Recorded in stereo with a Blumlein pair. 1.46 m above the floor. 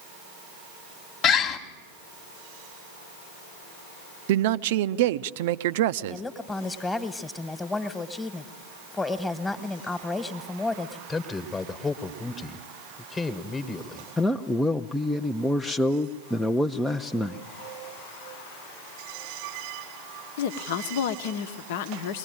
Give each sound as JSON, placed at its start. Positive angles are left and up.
{"t": 1.2, "sound": "a bird", "azimuth_deg": 35, "distance_m": 1.4}
{"t": 4.3, "sound": "a man speaking", "azimuth_deg": -55, "distance_m": 0.6}
{"t": 6.1, "sound": "a woman speaking", "azimuth_deg": 15, "distance_m": 1.5}
{"t": 11.1, "sound": "a man speaking", "azimuth_deg": 20, "distance_m": 1.4}
{"t": 14.2, "sound": "a man speaking", "azimuth_deg": 10, "distance_m": 0.6}
{"t": 20.4, "sound": "a woman speaking", "azimuth_deg": 50, "distance_m": 1.0}